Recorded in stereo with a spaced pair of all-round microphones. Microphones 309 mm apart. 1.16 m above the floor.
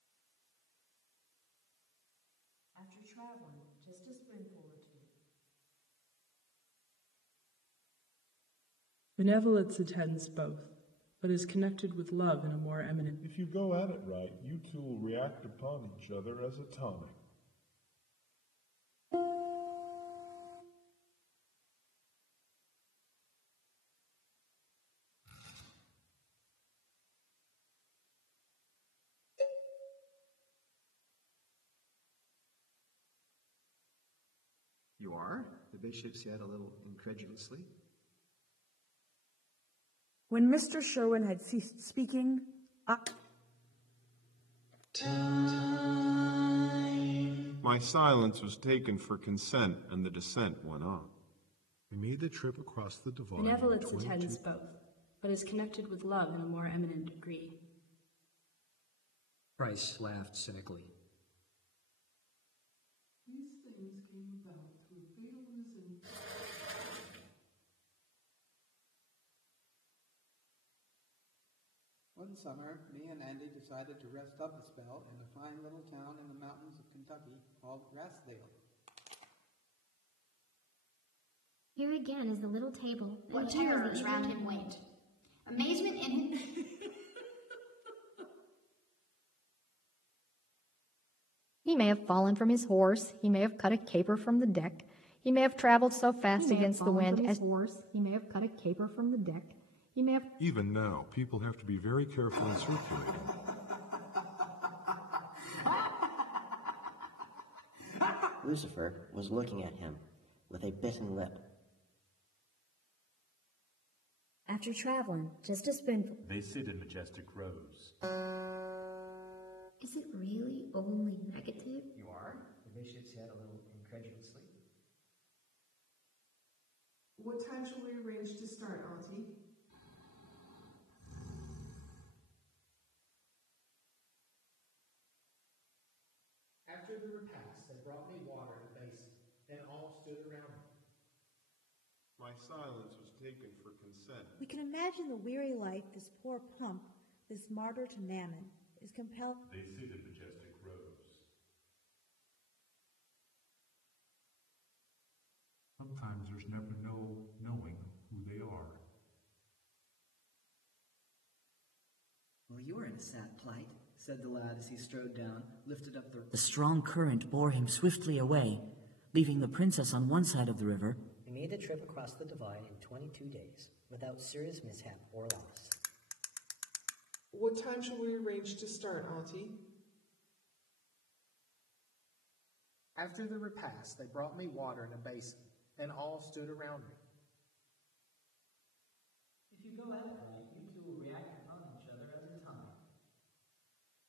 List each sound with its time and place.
2.8 s a woman speaking: 75° right (ahead or behind), 7.5 m
9.2 s a woman speaking: 40° right (ahead or behind), 1.2 m
13.2 s a man speaking: 20° left (ahead or behind), 1.4 m
19.1 s a piano: 10° right (ahead or behind), 1.6 m
25.2 s tearing paper: 60° left (ahead or behind), 7.5 m
29.4 s a cowbell: 30° left (ahead or behind), 1.8 m
35.0 s a man speaking: 55° right (ahead or behind), 1.5 m
40.3 s a woman speaking: 10° right (ahead or behind), 0.9 m
43.1 s a drawer: 40° left (ahead or behind), 0.8 m
44.9 s singing: centre (ahead or behind), 5 m
47.6 s a man speaking: 75° right (ahead or behind), 0.8 m
51.9 s a man speaking: 55° right (ahead or behind), 0.6 m
53.4 s a woman speaking: 70° left (ahead or behind), 1.8 m
59.6 s a man speaking: 60° left (ahead or behind), 1.1 m
63.3 s a woman speaking: 10° left (ahead or behind), 9.5 m
66.0 s a sliding door: 40° right (ahead or behind), 1.5 m
72.2 s a man speaking: 20° right (ahead or behind), 3 m
78.9 s a pop: 20° right (ahead or behind), 2 m
81.8 s a woman speaking: 45° right (ahead or behind), 0.9 m
83.3 s a woman speaking: 65° left (ahead or behind), 4.5 m
86.3 s a giggle: 35° right (ahead or behind), 3 m
91.7 s a woman speaking: 5° left (ahead or behind), 0.7 m
96.4 s a woman speaking: 60° right (ahead or behind), 0.6 m
100.4 s a man speaking: 85° left, 0.6 m
102.3 s laughter: 70° left (ahead or behind), 3.5 m
108.4 s a man speaking: 20° right (ahead or behind), 1.4 m
114.5 s a woman speaking: 30° right (ahead or behind), 0.9 m
116.2 s a man speaking: 10° right (ahead or behind), 1.7 m
118.0 s a guitar: 10° right (ahead or behind), 1.3 m
119.8 s a woman speaking: 50° left (ahead or behind), 2 m
122.0 s a man speaking: 5° right (ahead or behind), 7 m
127.2 s a woman speaking: 10° right (ahead or behind), 10 m
129.7 s snoring: 65° left (ahead or behind), 3 m
136.7 s a man speaking: 30° right (ahead or behind), 5.5 m
142.2 s a man speaking: 70° right (ahead or behind), 4 m
144.4 s a woman speaking: 25° left (ahead or behind), 1.1 m
149.4 s a man speaking: 5° left (ahead or behind), 8.5 m
155.8 s a man speaking: 85° left, 2.5 m
162.5 s a man speaking: 40° left (ahead or behind), 2.5 m
166.3 s a man speaking: 45° right (ahead or behind), 0.9 m
171.3 s a man speaking: 25° right (ahead or behind), 1.9 m
175.3 s cutlery clinking: 55° left (ahead or behind), 0.7 m
177.3 s a woman speaking: 20° left (ahead or behind), 3 m
183.0 s a man speaking: 10° left (ahead or behind), 2 m
189.5 s a man speaking: 60° left (ahead or behind), 5 m